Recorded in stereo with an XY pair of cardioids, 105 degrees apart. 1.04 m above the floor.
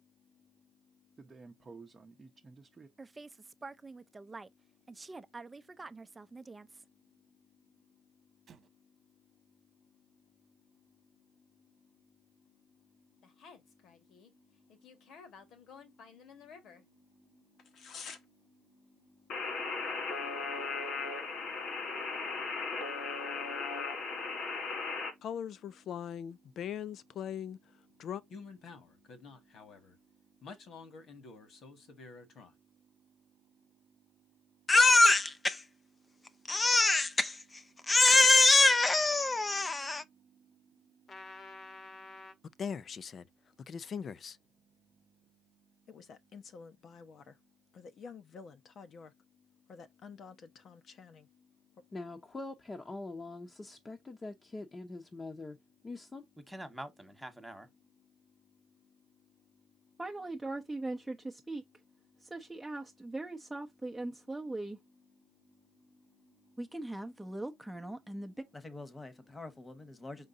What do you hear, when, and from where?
1.2 s a man speaking: 25° right, 0.8 m
3.0 s a woman speaking: 20° right, 0.6 m
8.5 s an explosion: 55° right, 1.1 m
13.2 s a woman speaking: 70° left, 1.6 m
17.6 s tearing paper: 60° left, 1.1 m
19.3 s a buzzer: 70° left, 2 m
25.2 s a woman speaking: 65° left, 0.5 m
28.3 s a man speaking: 65° left, 1.7 m
34.7 s a baby crying: 25° left, 0.5 m
41.1 s a trumpet: 35° left, 1.1 m
42.4 s a man speaking: 45° left, 0.5 m
45.9 s a woman speaking: 55° left, 0.8 m
51.9 s a woman speaking: 25° left, 0.9 m
56.4 s a man speaking: 5° right, 1.3 m
60.0 s a woman speaking: 10° right, 0.8 m
66.6 s a woman speaking: 5° right, 0.7 m
68.5 s a man speaking: 20° left, 1.2 m